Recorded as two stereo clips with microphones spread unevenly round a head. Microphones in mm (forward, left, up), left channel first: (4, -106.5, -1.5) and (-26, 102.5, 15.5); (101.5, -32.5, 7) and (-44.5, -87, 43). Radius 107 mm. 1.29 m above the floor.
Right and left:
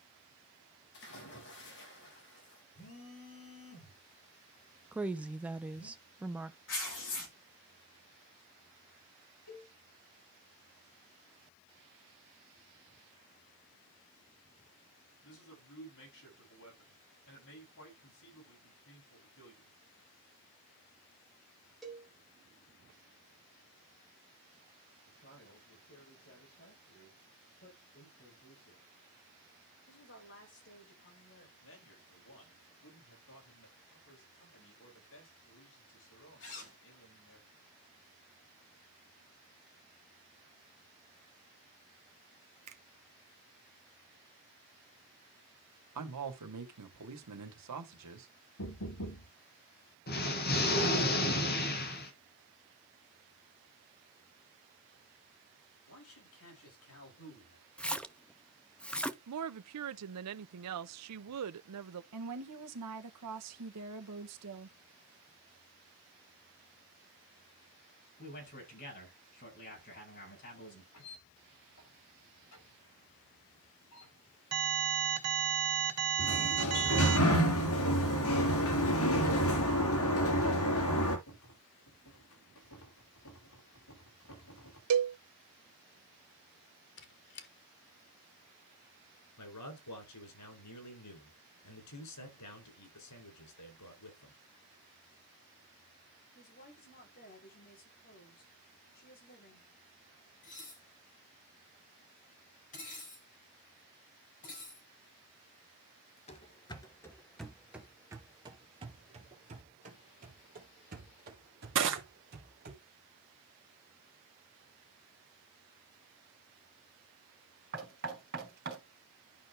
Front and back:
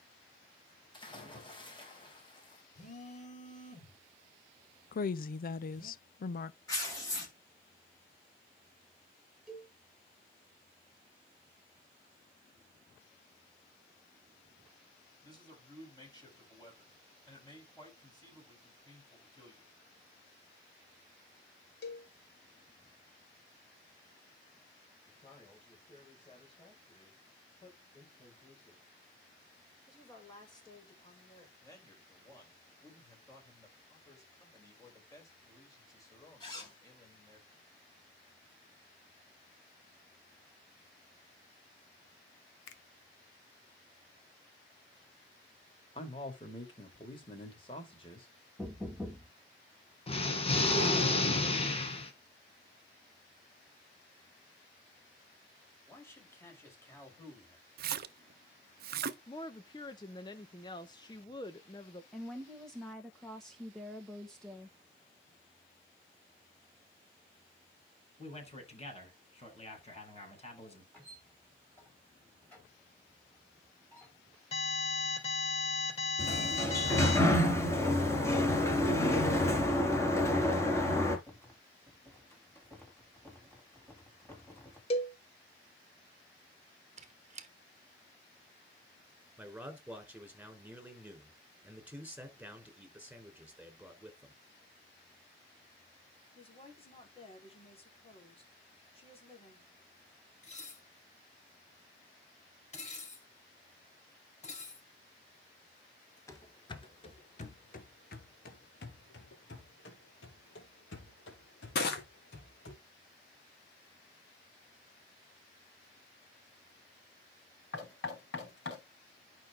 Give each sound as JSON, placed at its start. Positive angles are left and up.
{"t": 0.9, "sound": "a splash", "azimuth_deg": -40, "distance_m": 5.0}
{"t": 2.8, "sound": "a phone buzzing", "azimuth_deg": -20, "distance_m": 5.5}
{"t": 4.9, "sound": "a woman speaking", "azimuth_deg": 10, "distance_m": 0.6}
{"t": 6.7, "sound": "tearing paper", "azimuth_deg": -50, "distance_m": 9.0}
{"t": 9.5, "sound": "a cowbell", "azimuth_deg": -75, "distance_m": 5.0}
{"t": 15.2, "sound": "a man speaking", "azimuth_deg": -45, "distance_m": 9.5}
{"t": 21.8, "sound": "a cowbell", "azimuth_deg": 5, "distance_m": 1.9}
{"t": 25.1, "sound": "a man speaking", "azimuth_deg": -35, "distance_m": 6.0}
{"t": 29.9, "sound": "a woman speaking", "azimuth_deg": -40, "distance_m": 6.5}
{"t": 31.6, "sound": "a man speaking", "azimuth_deg": -50, "distance_m": 7.0}
{"t": 36.4, "sound": "a zipper", "azimuth_deg": -40, "distance_m": 7.5}
{"t": 42.7, "sound": "a finger snap", "azimuth_deg": 40, "distance_m": 1.3}
{"t": 46.0, "sound": "a man speaking", "azimuth_deg": 90, "distance_m": 2.0}
{"t": 48.6, "sound": "knocking", "azimuth_deg": -65, "distance_m": 1.8}
{"t": 50.1, "sound": "an explosion", "azimuth_deg": -35, "distance_m": 2.5}
{"t": 55.9, "sound": "a man speaking", "azimuth_deg": -55, "distance_m": 5.5}
{"t": 57.8, "sound": "a splash", "azimuth_deg": -170, "distance_m": 0.6}
{"t": 59.3, "sound": "a woman speaking", "azimuth_deg": 95, "distance_m": 0.6}
{"t": 62.1, "sound": "a woman speaking", "azimuth_deg": 105, "distance_m": 1.5}
{"t": 68.2, "sound": "a man speaking", "azimuth_deg": -30, "distance_m": 7.0}
{"t": 70.9, "sound": "a squeak", "azimuth_deg": -60, "distance_m": 6.5}
{"t": 74.5, "sound": "an alarm", "azimuth_deg": 75, "distance_m": 2.5}
{"t": 76.2, "sound": "a sliding door", "azimuth_deg": -55, "distance_m": 4.0}
{"t": 81.3, "sound": "a rattle", "azimuth_deg": -55, "distance_m": 3.5}
{"t": 84.9, "sound": "a cowbell", "azimuth_deg": 80, "distance_m": 0.6}
{"t": 87.0, "sound": "a squeak", "azimuth_deg": -120, "distance_m": 1.1}
{"t": 89.4, "sound": "a man speaking", "azimuth_deg": -80, "distance_m": 4.0}
{"t": 96.3, "sound": "a woman speaking", "azimuth_deg": -30, "distance_m": 4.0}
{"t": 100.4, "sound": "dishes clattering", "azimuth_deg": -25, "distance_m": 4.5}
{"t": 106.3, "sound": "running footsteps", "azimuth_deg": -60, "distance_m": 1.3}
{"t": 111.8, "sound": "crushing", "azimuth_deg": 65, "distance_m": 1.9}
{"t": 117.7, "sound": "knocking", "azimuth_deg": 50, "distance_m": 4.5}